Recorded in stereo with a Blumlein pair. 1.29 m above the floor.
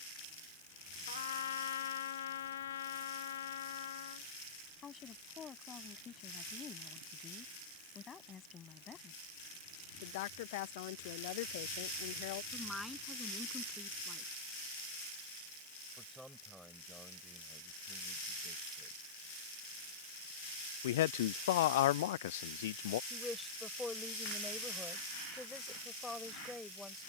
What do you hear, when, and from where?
1.1 s a trumpet: 65° left
4.8 s a woman speaking: 20° left
10.0 s a woman speaking: 50° left
12.5 s a woman speaking: 10° left
16.0 s a man speaking: straight ahead
20.8 s a man speaking: 55° left
23.1 s a woman speaking: 5° left